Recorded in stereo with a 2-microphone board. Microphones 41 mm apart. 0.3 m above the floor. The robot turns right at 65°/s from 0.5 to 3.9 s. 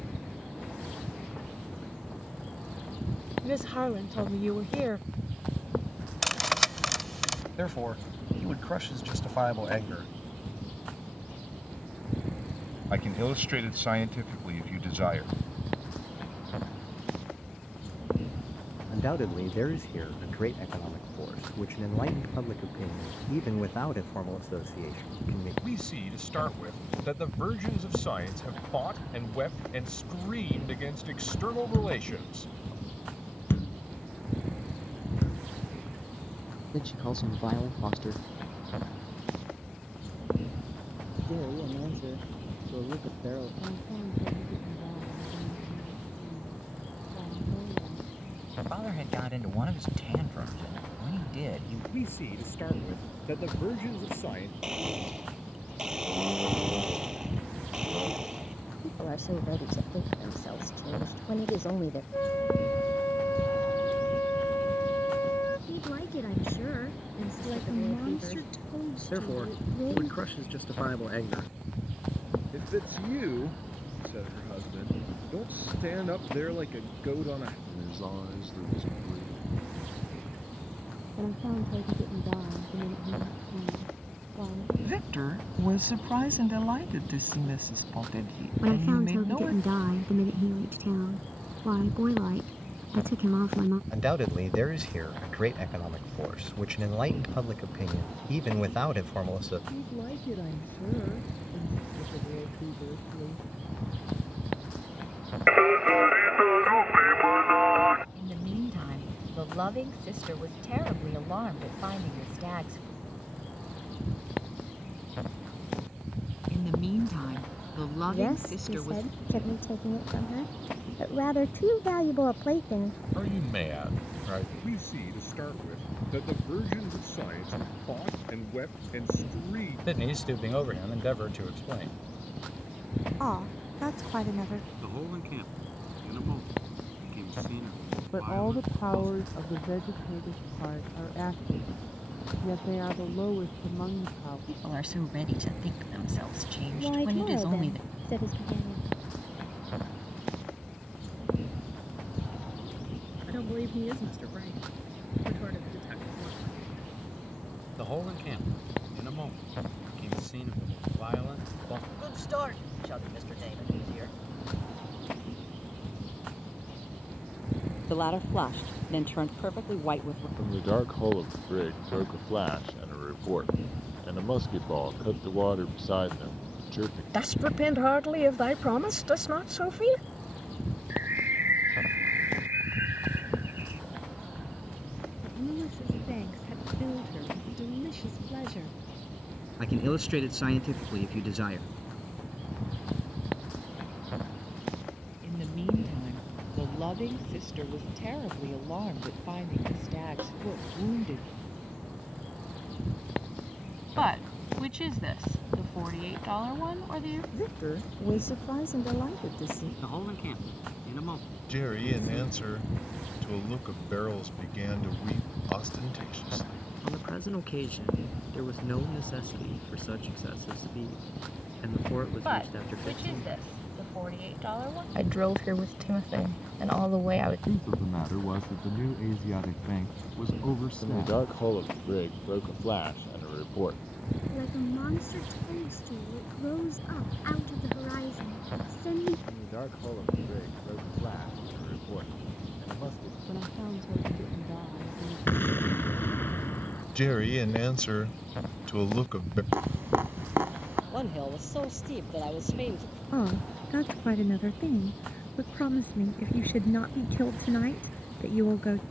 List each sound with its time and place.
3.4 s a woman speaking: 25° right (ahead or behind); by 5.1 s 15° right (ahead or behind)
6.2 s cutlery clinking: 5° left (ahead or behind)
7.6 s a man speaking: 5° right (ahead or behind)
12.9 s a man speaking: 40° right (ahead or behind)
18.9 s a man speaking: 75° left (ahead or behind)
25.6 s a man speaking: 25° left (ahead or behind)
31.7 s a thud: 75° left (ahead or behind)
36.7 s a man speaking: 25° left (ahead or behind)
41.3 s a man speaking: 70° right (ahead or behind)
43.6 s a woman speaking: 35° left (ahead or behind)
48.7 s a man speaking: 20° right (ahead or behind)
51.9 s a man speaking: 65° left (ahead or behind)
54.6 s a blender: 15° right (ahead or behind)
58.8 s a woman speaking: 85° left
62.1 s a flute: 75° left (ahead or behind)
65.7 s a woman speaking: 75° left (ahead or behind)
67.4 s a woman speaking: 30° left (ahead or behind)
69.1 s a man speaking: 40° left (ahead or behind)
72.5 s a man speaking: 45° right (ahead or behind)
77.7 s a man speaking: 20° right (ahead or behind)
81.2 s a woman speaking: 50° right (ahead or behind)
84.8 s a woman speaking: 50° right (ahead or behind)
88.6 s a woman speaking: 65° right (ahead or behind)
93.9 s a man speaking: 20° right (ahead or behind)
99.7 s a woman speaking: 55° left (ahead or behind)
105.5 s singing: 15° right (ahead or behind)
108.2 s a woman speaking: 30° right (ahead or behind)
116.5 s a woman speaking: centre (ahead or behind)
118.1 s a woman speaking: 55° left (ahead or behind)
123.2 s a man speaking: 5° right (ahead or behind)
124.6 s a man speaking: 75° left (ahead or behind)
129.9 s a man speaking: 10° left (ahead or behind)
133.2 s a woman speaking: 10° right (ahead or behind)
134.8 s a man speaking: 70° right (ahead or behind)
138.1 s a woman speaking: 70° left (ahead or behind)
144.5 s a woman speaking: 25° right (ahead or behind)
146.8 s a woman speaking: 55° left (ahead or behind)
153.3 s a woman speaking: 25° right (ahead or behind)
157.8 s a man speaking: 10° right (ahead or behind)
161.9 s a man speaking: 5° right (ahead or behind)
167.9 s a woman speaking: 50° left (ahead or behind)
170.4 s a man speaking: 5° left (ahead or behind)
177.1 s a woman speaking: 15° right (ahead or behind)
180.9 s a bird: 70° right (ahead or behind)
185.2 s a woman speaking: 10° right (ahead or behind)
189.6 s a man speaking: 15° right (ahead or behind)
195.2 s a woman speaking: 10° right (ahead or behind)
200.2 s a snare drum: 50° right (ahead or behind)
204.0 s a woman speaking: 20° right (ahead or behind)
207.3 s a woman speaking: 65° left (ahead or behind)
209.8 s a man speaking: 50° left (ahead or behind)
211.5 s a man speaking: 30° left (ahead or behind)
216.8 s a man speaking: 35° left (ahead or behind)
222.2 s a woman speaking: 35° right (ahead or behind)
224.9 s a woman speaking: 25° right (ahead or behind)
227.5 s a man speaking: 30° left (ahead or behind)
230.8 s a man speaking: 85° left
234.3 s a woman speaking: 75° left (ahead or behind)
239.3 s a man speaking: 85° left
243.3 s a woman speaking: 15° right (ahead or behind)
245.3 s an explosion: 60° left (ahead or behind)
246.9 s a man speaking: 25° left (ahead or behind)
249.5 s dripping: 65° right (ahead or behind)
250.9 s a man speaking: 10° right (ahead or behind)
253.1 s a woman speaking: 50° left (ahead or behind)